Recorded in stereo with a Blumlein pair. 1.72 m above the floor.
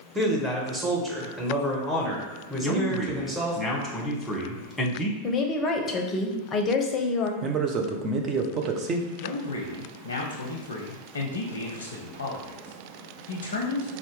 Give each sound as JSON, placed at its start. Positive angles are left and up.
{"t": 0.1, "sound": "a man speaking", "azimuth_deg": -10, "distance_m": 1.0}
{"t": 2.6, "sound": "a man speaking", "azimuth_deg": 10, "distance_m": 1.1}
{"t": 5.2, "sound": "a woman speaking", "azimuth_deg": 25, "distance_m": 0.6}
{"t": 7.4, "sound": "a man speaking", "azimuth_deg": -30, "distance_m": 0.5}
{"t": 9.2, "sound": "a man speaking", "azimuth_deg": 65, "distance_m": 0.5}